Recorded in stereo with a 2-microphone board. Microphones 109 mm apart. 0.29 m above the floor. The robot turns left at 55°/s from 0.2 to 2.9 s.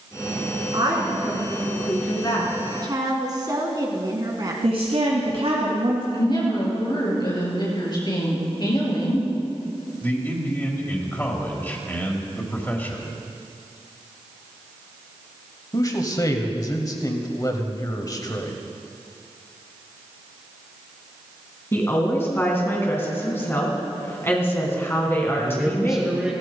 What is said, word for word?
I don't think you can do that. The child was so hidden in her wrap. They scanned the cabin once. Never a word of the vicar's being ailing. The Indian in College and the Profession. Who shall say that his instinct led him here astray? He always buys my dresses himself and says how they are to be made.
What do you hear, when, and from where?
0.7 s a woman speaking: 130° right, 4 m; by 2.5 s 130° left, 4 m
2.7 s a woman speaking: 45° right (ahead or behind), 2.5 m; by 4.5 s 35° right (ahead or behind), 2.5 m
4.6 s a woman speaking: 60° right (ahead or behind), 2.5 m
6.1 s a woman speaking: 45° left (ahead or behind), 6 m
10.0 s a man speaking: 20° left (ahead or behind), 1.8 m
15.7 s a man speaking: 35° left (ahead or behind), 1.3 m
21.7 s a woman speaking: 20° left (ahead or behind), 2.5 m
25.4 s a man speaking: 5° right (ahead or behind), 3.5 m